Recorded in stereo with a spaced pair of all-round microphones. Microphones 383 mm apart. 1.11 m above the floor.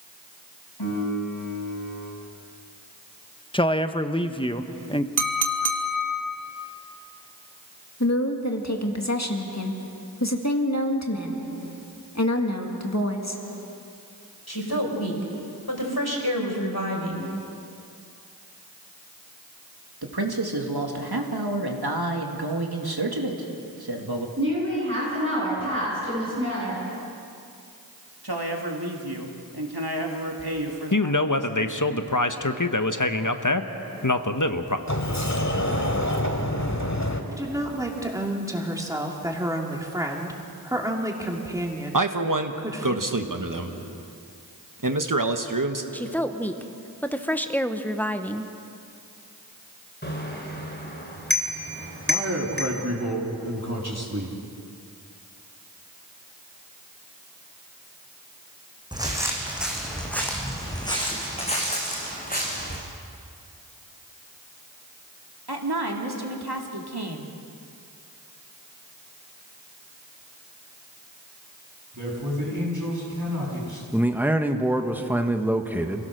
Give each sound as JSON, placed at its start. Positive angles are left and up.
{"t": 0.8, "sound": "a piano", "side_deg": 90, "distance_m": 7.0}
{"t": 3.5, "sound": "a man speaking", "side_deg": 15, "distance_m": 0.9}
{"t": 5.2, "sound": "a clink", "side_deg": -55, "distance_m": 1.2}
{"t": 8.0, "sound": "a woman speaking", "side_deg": 45, "distance_m": 1.9}
{"t": 14.5, "sound": "a woman speaking", "side_deg": 70, "distance_m": 4.5}
{"t": 20.0, "sound": "a man speaking", "side_deg": -75, "distance_m": 2.0}
{"t": 24.4, "sound": "a woman speaking", "side_deg": -30, "distance_m": 9.5}
{"t": 28.2, "sound": "a man speaking", "side_deg": -75, "distance_m": 2.5}
{"t": 30.9, "sound": "a man speaking", "side_deg": 50, "distance_m": 1.0}
{"t": 34.9, "sound": "a sliding door", "side_deg": 45, "distance_m": 1.5}
{"t": 37.3, "sound": "a woman speaking", "side_deg": -10, "distance_m": 2.5}
{"t": 41.9, "sound": "a man speaking", "side_deg": -55, "distance_m": 1.3}
{"t": 45.9, "sound": "a woman speaking", "side_deg": 5, "distance_m": 0.9}
{"t": 50.0, "sound": "a bicycle bell", "side_deg": 30, "distance_m": 3.0}
{"t": 52.1, "sound": "a man speaking", "side_deg": -40, "distance_m": 3.0}
{"t": 58.9, "sound": "footsteps", "side_deg": -10, "distance_m": 4.0}
{"t": 65.5, "sound": "a woman speaking", "side_deg": -80, "distance_m": 2.5}
{"t": 71.9, "sound": "a man speaking", "side_deg": -50, "distance_m": 7.5}
{"t": 73.9, "sound": "a man speaking", "side_deg": -5, "distance_m": 1.2}